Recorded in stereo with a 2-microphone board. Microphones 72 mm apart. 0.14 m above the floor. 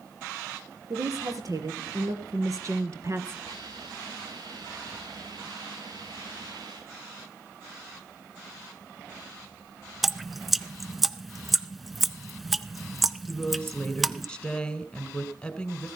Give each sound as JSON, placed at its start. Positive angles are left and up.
{"t": 0.9, "sound": "a woman speaking", "side_deg": -55, "distance_m": 4.0}
{"t": 3.5, "sound": "a hiss", "side_deg": -80, "distance_m": 7.5}
{"t": 10.0, "sound": "dripping", "side_deg": 0, "distance_m": 0.6}
{"t": 13.3, "sound": "a woman speaking", "side_deg": 10, "distance_m": 1.7}